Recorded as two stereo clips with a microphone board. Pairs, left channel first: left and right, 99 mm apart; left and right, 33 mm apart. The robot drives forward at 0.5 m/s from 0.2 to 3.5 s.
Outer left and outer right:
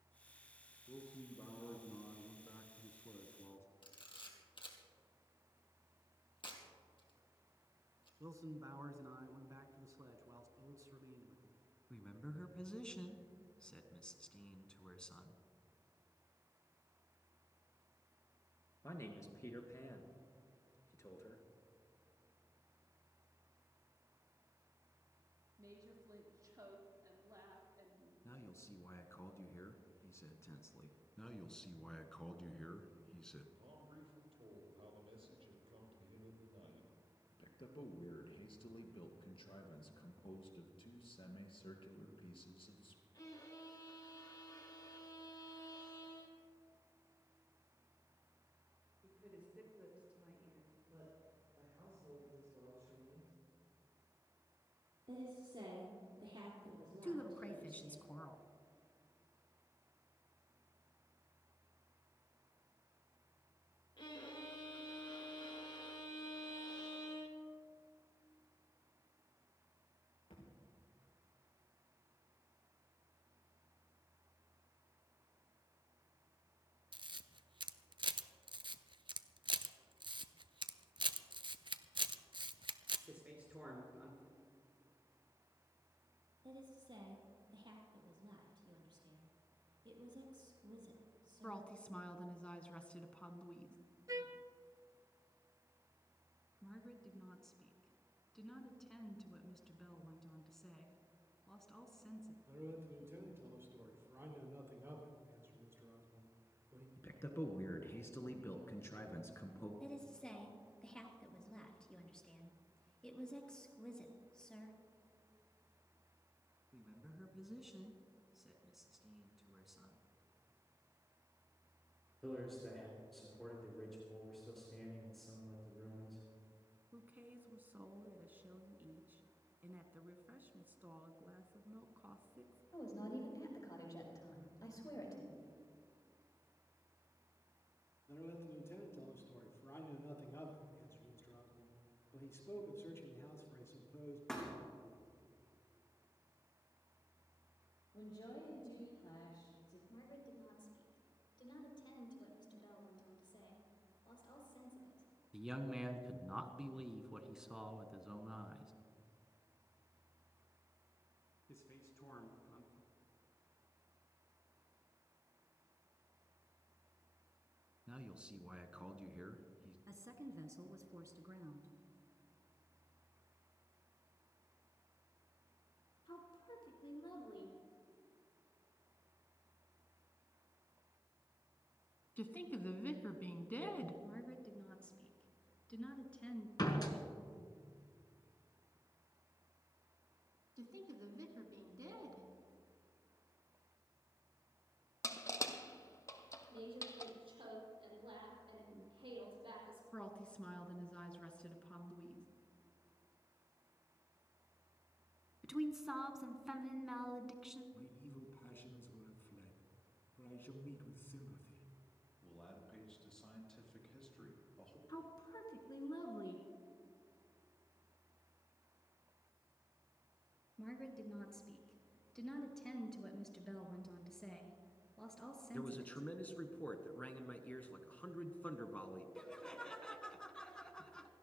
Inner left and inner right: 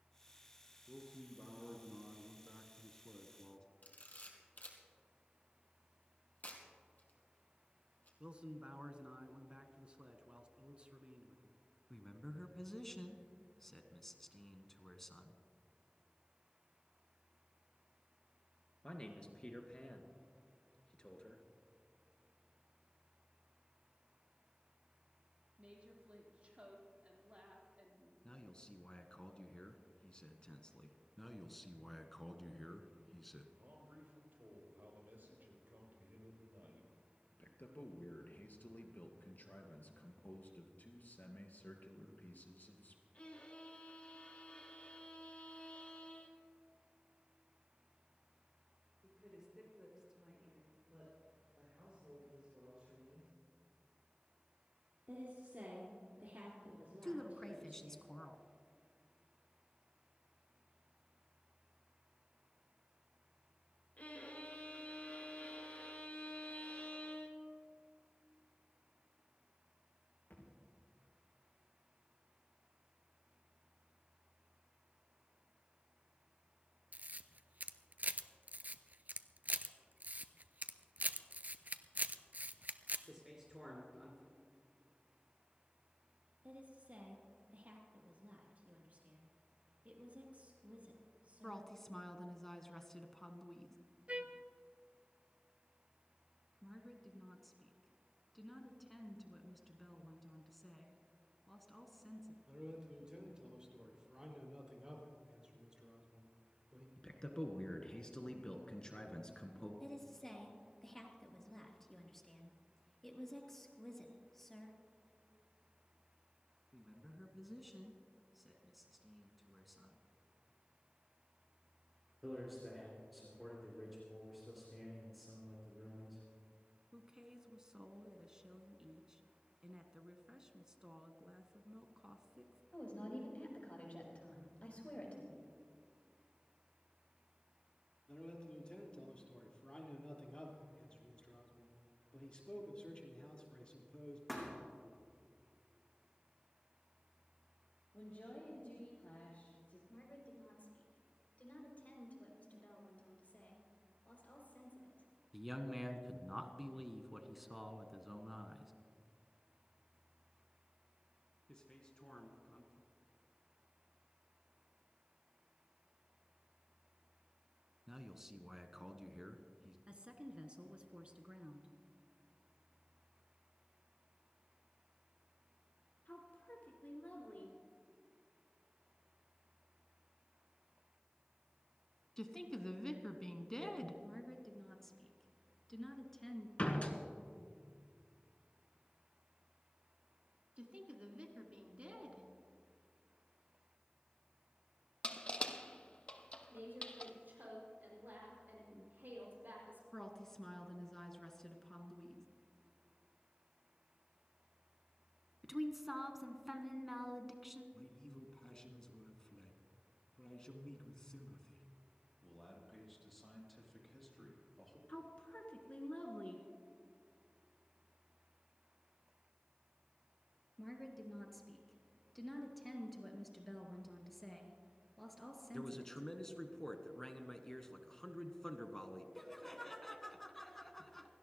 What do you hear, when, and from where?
0.9 s a man speaking: 15° left (ahead or behind), 1.9 m; by 3.7 s 25° left (ahead or behind), 1.2 m
3.8 s a camera shutter: 55° left (ahead or behind), 2.5 m
8.2 s a man speaking: 35° right (ahead or behind), 1.3 m
11.9 s a man speaking: 10° left (ahead or behind), 1.1 m
18.8 s a man speaking: 30° left (ahead or behind), 2.0 m
25.6 s a woman speaking: 35° right (ahead or behind), 4.5 m
28.2 s a man speaking: 30° left (ahead or behind), 1.3 m
31.2 s a man speaking: 5° left (ahead or behind), 1.3 m
33.5 s a man speaking: 70° right (ahead or behind), 5 m
37.3 s a man speaking: 60° left (ahead or behind), 2 m
43.1 s a violin: 40° left (ahead or behind), 2 m
49.0 s a woman speaking: 15° right (ahead or behind), 6 m
50.9 s a woman speaking: 25° right (ahead or behind), 5.5 m
55.1 s a woman speaking: 60° right (ahead or behind), 3 m
57.0 s a woman speaking: 15° left (ahead or behind), 1.1 m
64.0 s a violin: 50° left (ahead or behind), 2.0 m
70.3 s a thud: 85° left, 4.5 m
76.9 s a camera shutter: 55° right (ahead or behind), 0.6 m
83.1 s a man speaking: 15° right (ahead or behind), 2.5 m
86.4 s a woman speaking: 50° right (ahead or behind), 3 m
91.4 s a woman speaking: 10° left (ahead or behind), 1.2 m
94.1 s a trumpet: 40° right (ahead or behind), 0.8 m
96.6 s a woman speaking: 5° left (ahead or behind), 1.2 m
102.5 s a man speaking: 25° right (ahead or behind), 4.5 m
107.0 s a man speaking: 25° left (ahead or behind), 1.5 m
109.8 s a woman speaking: 10° left (ahead or behind), 3 m
116.7 s a man speaking: 5° right (ahead or behind), 1.5 m
122.2 s a man speaking: centre (ahead or behind), 3 m
126.9 s a woman speaking: 20° right (ahead or behind), 1.2 m
132.7 s a woman speaking: 40° left (ahead or behind), 5 m
138.1 s a man speaking: 25° left (ahead or behind), 3.5 m
144.3 s a thud: 5° left (ahead or behind), 4.5 m
147.9 s a woman speaking: 50° left (ahead or behind), 4 m
149.9 s a woman speaking: 50° left (ahead or behind), 4.5 m
155.3 s a man speaking: 5° right (ahead or behind), 1.2 m
161.5 s a man speaking: 30° left (ahead or behind), 1.3 m
167.9 s a man speaking: 10° right (ahead or behind), 1.1 m
169.9 s a woman speaking: 30° right (ahead or behind), 1.4 m
176.1 s a woman speaking: 60° left (ahead or behind), 3.5 m
182.2 s a woman speaking: 20° left (ahead or behind), 1.1 m
184.0 s a woman speaking: 10° left (ahead or behind), 1.8 m
186.6 s a door slam: 45° left (ahead or behind), 1.5 m
190.6 s a woman speaking: 40° right (ahead or behind), 2 m
195.0 s crushing: 30° left (ahead or behind), 1.1 m
196.5 s a woman speaking: 70° right (ahead or behind), 5.5 m
199.9 s a woman speaking: 10° left (ahead or behind), 1.6 m
205.4 s a woman speaking: 5° right (ahead or behind), 1.3 m
207.7 s a man speaking: 20° left (ahead or behind), 1.6 m
212.2 s a man speaking: 5° left (ahead or behind), 3.5 m
214.9 s a woman speaking: 40° left (ahead or behind), 1.6 m
220.6 s a woman speaking: 5° left (ahead or behind), 2 m
225.5 s a man speaking: 15° left (ahead or behind), 1.2 m
229.2 s laughter: 10° left (ahead or behind), 1.1 m